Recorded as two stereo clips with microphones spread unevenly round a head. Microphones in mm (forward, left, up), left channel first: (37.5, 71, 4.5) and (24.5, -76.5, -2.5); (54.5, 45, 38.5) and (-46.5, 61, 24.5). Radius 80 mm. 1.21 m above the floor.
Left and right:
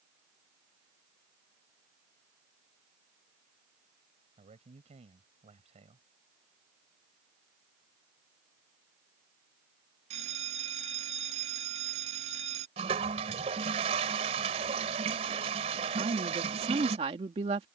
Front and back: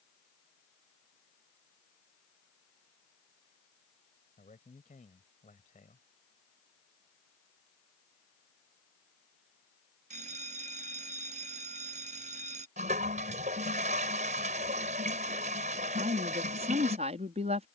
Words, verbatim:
I reckon you can, laughs Hal. I know that the sunny side would be left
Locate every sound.
4.4 s a man speaking: 50° right
10.1 s a bell: 150° right
12.8 s a toilet flushing: 155° right
16.0 s a woman speaking: 155° right